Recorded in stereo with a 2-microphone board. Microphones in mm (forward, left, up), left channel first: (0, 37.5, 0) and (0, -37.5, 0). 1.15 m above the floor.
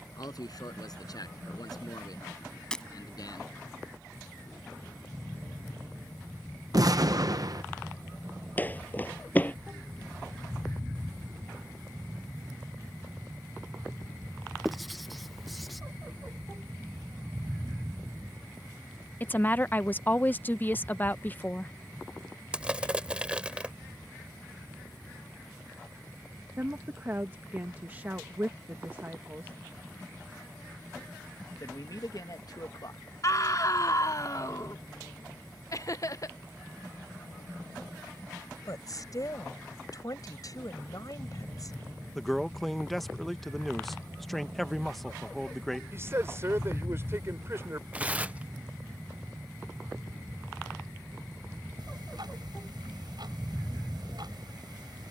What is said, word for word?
All too short was the check, but once more we and again. It's a matter I was always dubious about before. Some of the crowds began to shout with the disciples. Then we meet again at two o'clock. Ow! But still, twenty-two and ninepence. The girl clinging desperately to the noose, strained every muscle to hold the great. He says, sir, that he was taken prisoner.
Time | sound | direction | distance
0.2 | a man speaking | 55° left (ahead or behind) | ?
2.7 | breaking glass | 10° left (ahead or behind) | ?
6.7 | an explosion | 55° right (ahead or behind) | ?
8.6 | footsteps | 25° left (ahead or behind) | ?
14.7 | writing | centre (ahead or behind) | ?
19.2 | a woman speaking | 25° left (ahead or behind) | ?
22.5 | crushing | 15° right (ahead or behind) | ?
26.6 | a woman speaking | 25° right (ahead or behind) | ?
31.6 | a man speaking | 55° left (ahead or behind) | ?
33.2 | a scream | 50° left (ahead or behind) | ?
35.7 | laughter | 45° left (ahead or behind) | ?
38.6 | a woman speaking | 50° left (ahead or behind) | ?
42.1 | a man speaking | centre (ahead or behind) | ?
45.9 | a man speaking | 35° right (ahead or behind) | ?
47.9 | tearing paper | 20° right (ahead or behind) | ?
51.8 | ticking | 70° right (ahead or behind) | ?